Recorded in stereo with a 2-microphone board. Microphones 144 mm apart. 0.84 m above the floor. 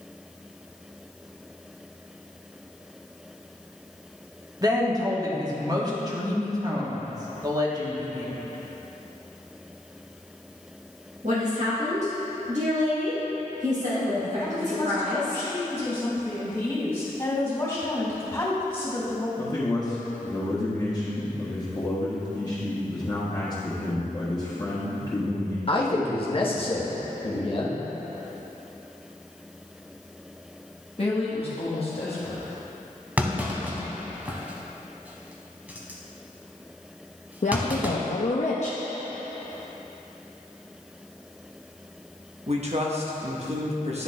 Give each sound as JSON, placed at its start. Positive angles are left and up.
{"t": 4.6, "sound": "a woman speaking", "side_deg": -25, "distance_m": 1.2}
{"t": 11.2, "sound": "a woman speaking", "side_deg": -55, "distance_m": 1.5}
{"t": 14.4, "sound": "a woman speaking", "side_deg": 25, "distance_m": 2.0}
{"t": 19.4, "sound": "a man speaking", "side_deg": 25, "distance_m": 1.4}
{"t": 25.7, "sound": "a man speaking", "side_deg": 40, "distance_m": 1.0}
{"t": 31.0, "sound": "a woman speaking", "side_deg": 40, "distance_m": 1.3}
{"t": 33.2, "sound": "a clunk", "side_deg": -10, "distance_m": 0.9}
{"t": 37.4, "sound": "a woman speaking", "side_deg": 55, "distance_m": 0.6}
{"t": 42.5, "sound": "a man speaking", "side_deg": -50, "distance_m": 1.0}